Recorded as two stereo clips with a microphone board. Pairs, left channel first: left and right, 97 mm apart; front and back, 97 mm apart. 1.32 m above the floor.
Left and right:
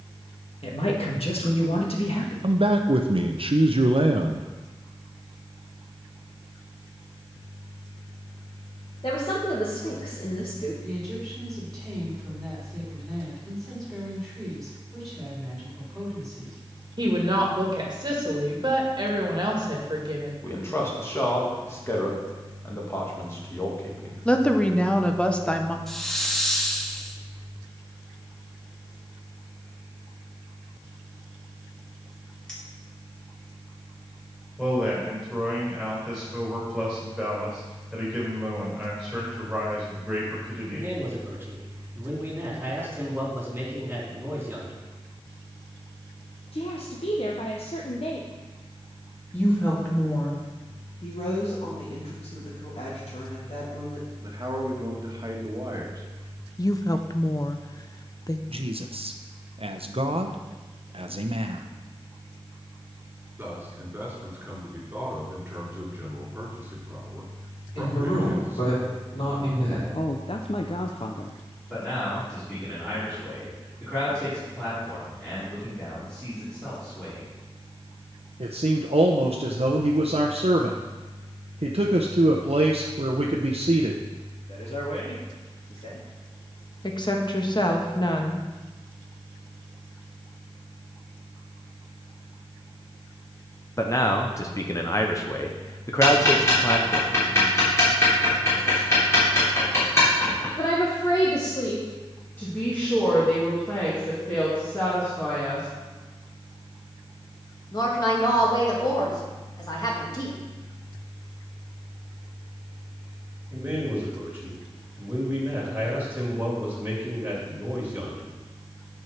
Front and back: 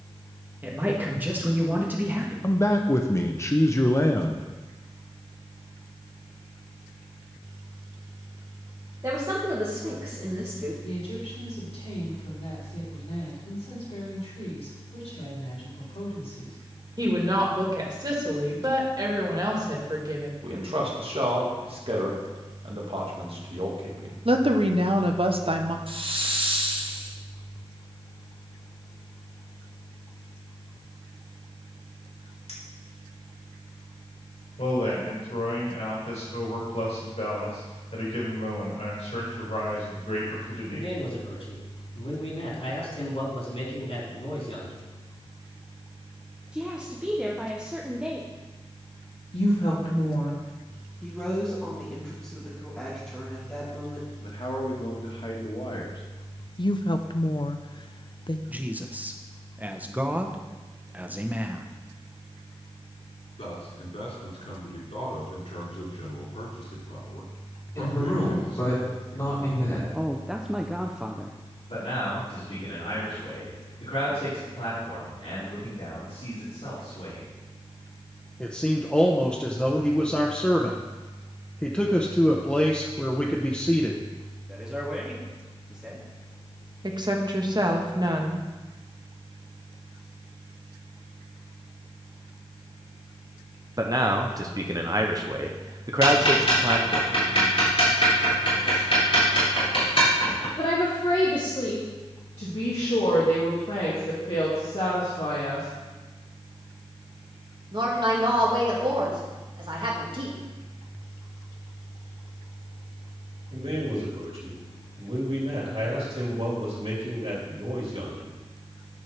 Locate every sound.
0.6 s a man speaking: 105° left, 1.6 m
2.4 s a man speaking: 60° right, 0.6 m
9.0 s a woman speaking: 125° left, 1.5 m
10.8 s a woman speaking: 5° left, 4 m
17.0 s a woman speaking: 130° right, 2.0 m
20.4 s a man speaking: 155° left, 2.0 m
24.2 s a woman speaking: 170° left, 0.8 m
25.9 s a hiss: 175° left, 1.0 m
32.5 s a clink: 10° left, 2 m
34.6 s a man speaking: straight ahead, 5 m
40.7 s a man speaking: 20° right, 3 m
46.5 s a woman speaking: 100° left, 0.9 m
49.3 s a woman speaking: 20° left, 2.5 m
51.0 s a woman speaking: 80° left, 2 m
54.2 s a man speaking: 35° right, 1.5 m
56.6 s a woman speaking: 40° left, 0.6 m
58.5 s a man speaking: 105° right, 0.8 m
63.4 s a man speaking: 20° right, 3.5 m
67.8 s a man speaking: 60° left, 3.5 m
69.9 s a man speaking: 95° left, 0.6 m
71.7 s a man speaking: 10° left, 4.5 m
78.4 s a man speaking: 80° right, 0.7 m
84.5 s a man speaking: 100° left, 2.5 m
86.8 s a woman speaking: 135° left, 1.2 m
93.8 s a man speaking: 140° left, 0.7 m
96.0 s ticking: 30° left, 3.5 m
100.6 s a woman speaking: 40° left, 1.5 m
102.4 s a woman speaking: 20° left, 2 m
107.7 s a woman speaking: 140° left, 2 m
113.5 s a man speaking: 160° right, 3 m